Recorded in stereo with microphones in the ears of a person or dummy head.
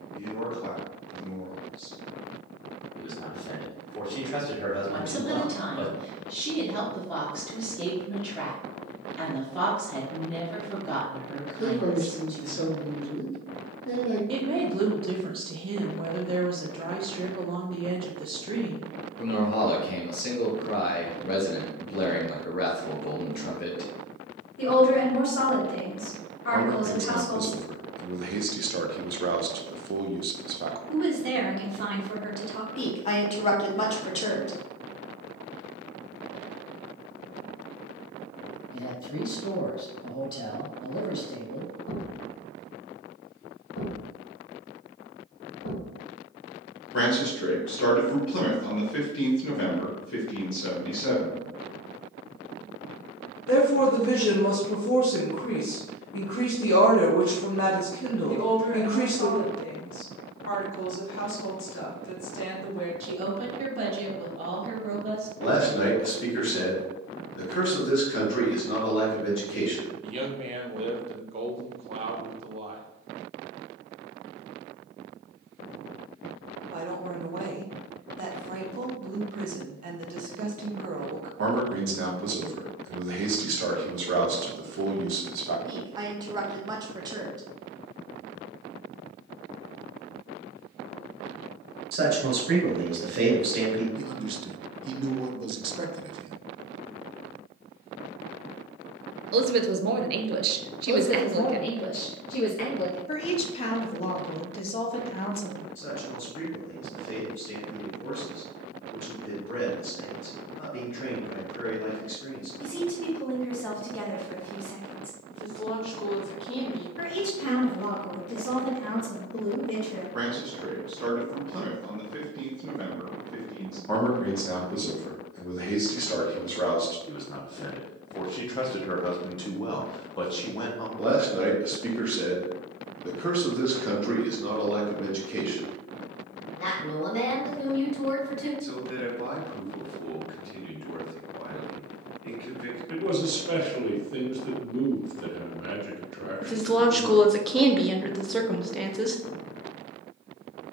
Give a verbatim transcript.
Your type of morals. He was not offended, for she trusted her husband. Once upon a time, she had helped the fox to escape from a trap, and the fox had never forgotten her kindness. It made little difference to him whether there was a dry strip along the edge of the stream. From Norhala came a single cry, resonant, blaring like a wrathful golden trumpet. The older and more solid things, articles and households. And with a hasty start, he was roused to the full use of his faculty. Who was there and confined for her to talk? Speak, I interrupted, much perturbed. It had three stores, a hotel, a livery stable. Francis Drake started from Plymouth on the fifteenth of November, fifteen seventy-seven. Therefore the vision must perforce increase, increase the ardor which from that is kindled, the older increase the solid things, articles of household stuff that stand the way. She opened her budget with all her robust. Last night, the speaker said, "The curse of this country is not a lack of education." The young man lived in a golden cloud with delight. I don't run away. That frightful blue prison and the disgusting girl. Farmer Green's nap was over, and with a hasty start, he was roused to the full use of his faculty. I interrupted, much perturbed. Such most frequently is the fate of Stampede. He understood. He knew what was expected of him. Elizabeth was more than English. She was Anglican. English. She was Anglican. For each pound of logwood, dissolve an ounce of it. Such most frequently is the fate of stampeding horses, which have been bred in states, not being trained by prairie life experience. She seemed to be pulling herself together for a few seconds. As logical as it can be. For each pound of logwood, dissolve an ounce of blue vitriol. Francis Drake started from Plymouth on the fifteenth of November, fifteenth. Farmer Green's nap was over, and with a hasty start, he was roused. He was not offended, for she trusted her husband too well, but she went on. Last night, the speaker said, "The curse of this country is not a lack of education." That Noah man with whom you toured for two? So that if I prove a fool, continued Dorothy quietly, in conviction. It was especially things that moved that had magic attraction. It's as logical as it can be under the circumstances.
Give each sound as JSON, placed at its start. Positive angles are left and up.
{"t": 0.1, "sound": "a man speaking", "side_deg": 30, "distance_m": 1.7}
{"t": 3.0, "sound": "a man speaking", "side_deg": 25, "distance_m": 1.7}
{"t": 4.9, "sound": "a woman speaking", "side_deg": 10, "distance_m": 1.3}
{"t": 11.6, "sound": "a man speaking", "side_deg": 80, "distance_m": 2.0}
{"t": 14.3, "sound": "a woman speaking", "side_deg": -25, "distance_m": 0.8}
{"t": 19.2, "sound": "a man speaking", "side_deg": 50, "distance_m": 0.8}
{"t": 24.6, "sound": "a woman speaking", "side_deg": 70, "distance_m": 2.0}
{"t": 26.5, "sound": "a man speaking", "side_deg": -50, "distance_m": 0.6}
{"t": 30.9, "sound": "a woman speaking", "side_deg": -65, "distance_m": 1.4}
{"t": 32.8, "sound": "a woman speaking", "side_deg": 40, "distance_m": 0.8}
{"t": 38.7, "sound": "a man speaking", "side_deg": 25, "distance_m": 2.0}
{"t": 41.9, "sound": "a thud", "side_deg": 60, "distance_m": 1.9}
{"t": 46.9, "sound": "a man speaking", "side_deg": 85, "distance_m": 1.8}
{"t": 53.5, "sound": "a woman speaking", "side_deg": 65, "distance_m": 1.0}
{"t": 58.3, "sound": "a woman speaking", "side_deg": 85, "distance_m": 1.4}
{"t": 63.0, "sound": "a woman speaking", "side_deg": -45, "distance_m": 1.4}
{"t": 65.4, "sound": "a man speaking", "side_deg": 80, "distance_m": 1.9}
{"t": 70.0, "sound": "a man speaking", "side_deg": -35, "distance_m": 0.7}
{"t": 76.7, "sound": "a woman speaking", "side_deg": -40, "distance_m": 0.9}
{"t": 81.4, "sound": "a man speaking", "side_deg": -80, "distance_m": 1.5}
{"t": 85.7, "sound": "a woman speaking", "side_deg": -20, "distance_m": 0.8}
{"t": 91.9, "sound": "a man speaking", "side_deg": -50, "distance_m": 1.3}
{"t": 94.0, "sound": "a man speaking", "side_deg": -35, "distance_m": 0.6}
{"t": 99.3, "sound": "a woman speaking", "side_deg": -60, "distance_m": 0.6}
{"t": 100.9, "sound": "a woman speaking", "side_deg": 60, "distance_m": 0.6}
{"t": 103.1, "sound": "a woman speaking", "side_deg": 35, "distance_m": 0.7}
{"t": 105.8, "sound": "a man speaking", "side_deg": 50, "distance_m": 1.9}
{"t": 112.6, "sound": "a woman speaking", "side_deg": 15, "distance_m": 1.2}
{"t": 115.3, "sound": "a woman speaking", "side_deg": 35, "distance_m": 0.7}
{"t": 117.0, "sound": "a woman speaking", "side_deg": 70, "distance_m": 1.7}
{"t": 120.1, "sound": "a man speaking", "side_deg": -15, "distance_m": 1.0}
{"t": 123.9, "sound": "a man speaking", "side_deg": 25, "distance_m": 1.0}
{"t": 127.1, "sound": "a man speaking", "side_deg": 30, "distance_m": 0.9}
{"t": 131.0, "sound": "a man speaking", "side_deg": -15, "distance_m": 0.9}
{"t": 136.6, "sound": "a woman speaking", "side_deg": 35, "distance_m": 1.9}
{"t": 138.6, "sound": "a man speaking", "side_deg": 70, "distance_m": 1.9}
{"t": 142.9, "sound": "a man speaking", "side_deg": -75, "distance_m": 1.6}
{"t": 146.4, "sound": "a woman speaking", "side_deg": -5, "distance_m": 0.5}